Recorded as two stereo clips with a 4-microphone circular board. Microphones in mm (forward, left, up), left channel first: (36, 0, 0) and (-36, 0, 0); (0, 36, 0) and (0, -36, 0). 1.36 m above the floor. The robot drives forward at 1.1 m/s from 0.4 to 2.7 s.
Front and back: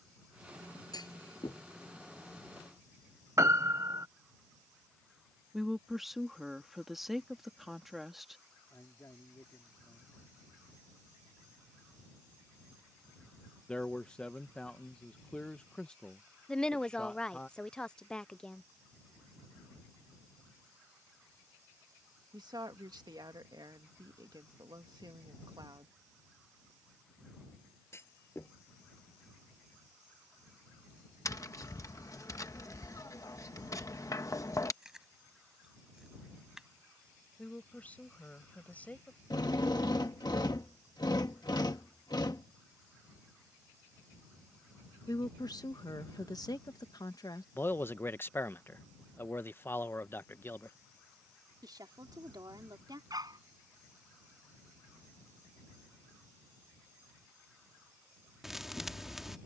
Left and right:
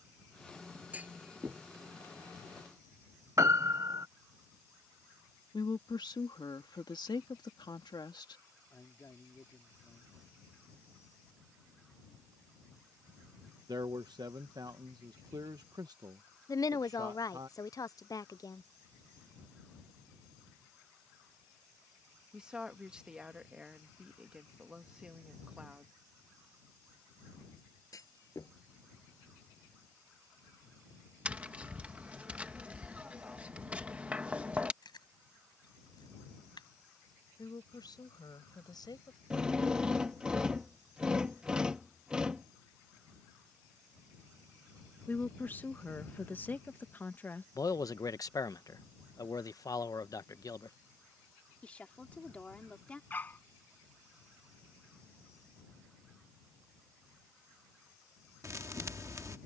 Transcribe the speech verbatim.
We will pursue her for the sake of the contrast. I'm dining it in blank. There were seven fountains as clear as crystal. The minnow was all right, high. So we tossed it back again. We saw it reach the outer air and beat against the low ceiling of clouds. We will pursue her for the sake of... We will pursue her for the sake of the contrast. Boyle was a great experimenter, a worthy follower of Doctor Gilbert. He shuffled to the door and looked out.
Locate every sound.
0.9 s a clunk: 20° right
3.4 s a piano: 135° right
5.5 s a woman speaking: 95° left
8.7 s a man speaking: 45° left
13.7 s a man speaking: 75° right
16.5 s a woman speaking: 80° left
22.3 s a woman speaking: 170° right
27.9 s a clunk: 55° left
31.2 s tapping: 20° right
34.8 s chewing: 100° left
37.4 s a woman speaking: 70° left
39.3 s a drill: 10° right
45.1 s a woman speaking: 25° left
47.5 s a man speaking: 55° left
51.6 s a woman speaking: 160° left
53.1 s a dog barking: 155° left
58.4 s a thud: 95° right